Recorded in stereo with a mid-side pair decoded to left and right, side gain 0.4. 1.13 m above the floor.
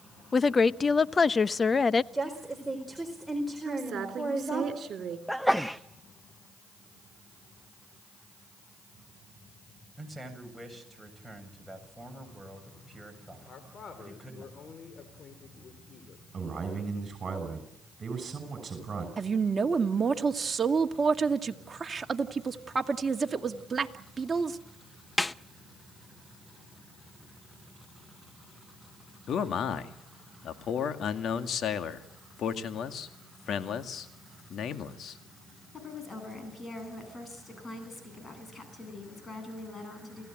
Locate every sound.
0.3 s a woman speaking: 35° left, 0.8 m
2.1 s a woman speaking: 5° right, 4.5 m
3.6 s a woman speaking: 60° right, 3 m
5.3 s a sneeze: straight ahead, 0.9 m
10.0 s a man speaking: straight ahead, 8 m
13.5 s a man speaking: 50° left, 4 m
16.3 s a man speaking: 45° right, 6.5 m
19.2 s a woman speaking: 40° right, 2 m
25.2 s a snare drum: 15° left, 0.6 m
29.3 s a man speaking: 65° left, 2 m
35.7 s a woman speaking: 35° left, 9.5 m